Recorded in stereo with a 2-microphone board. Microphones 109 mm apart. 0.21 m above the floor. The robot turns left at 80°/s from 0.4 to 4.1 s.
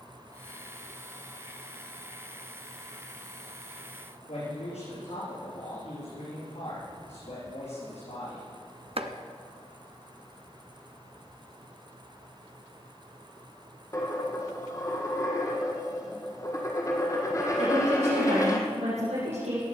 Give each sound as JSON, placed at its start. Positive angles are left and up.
{"t": 4.3, "sound": "a man speaking", "side_deg": 70, "distance_m": 5.5}
{"t": 9.0, "sound": "chopping", "side_deg": -60, "distance_m": 0.9}
{"t": 13.9, "sound": "a dropped coin", "side_deg": 30, "distance_m": 1.9}
{"t": 17.6, "sound": "a woman speaking", "side_deg": -80, "distance_m": 6.0}